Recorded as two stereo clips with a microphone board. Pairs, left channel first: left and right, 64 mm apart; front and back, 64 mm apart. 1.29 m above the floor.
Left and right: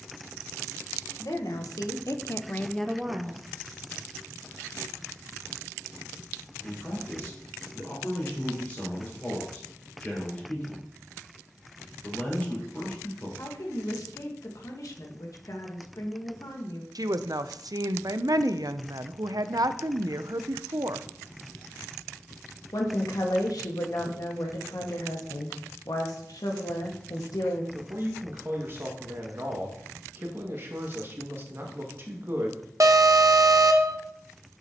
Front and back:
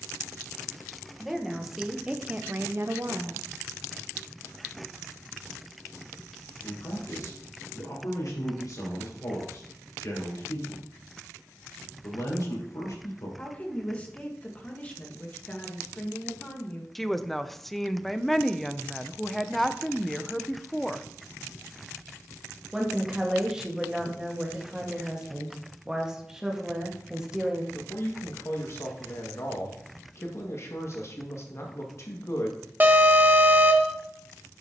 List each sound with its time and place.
1.2 s a woman speaking: 90° left, 1.4 m; by 3.5 s 135° right, 0.7 m
6.6 s a man speaking: 25° left, 5 m
13.4 s a woman speaking: 65° left, 1.4 m
16.9 s a woman speaking: 85° right, 0.5 m
22.7 s a woman speaking: 100° left, 1.6 m
27.7 s a man speaking: 40° right, 2.0 m
32.8 s an alarm: 120° right, 1.0 m